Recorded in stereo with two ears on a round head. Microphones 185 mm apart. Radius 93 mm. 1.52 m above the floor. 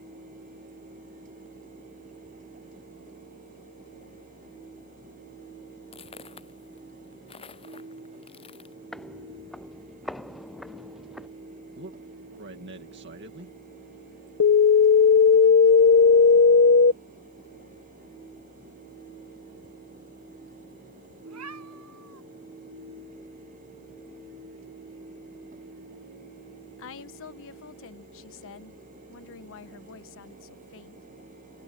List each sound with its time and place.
5.9 s footsteps: 25° left (ahead or behind)
8.9 s footsteps: centre (ahead or behind)
11.8 s a man speaking: 55° right (ahead or behind)
14.4 s an alarm: 65° left (ahead or behind)
21.2 s a cat meowing: 85° right
26.8 s a woman speaking: 65° left (ahead or behind)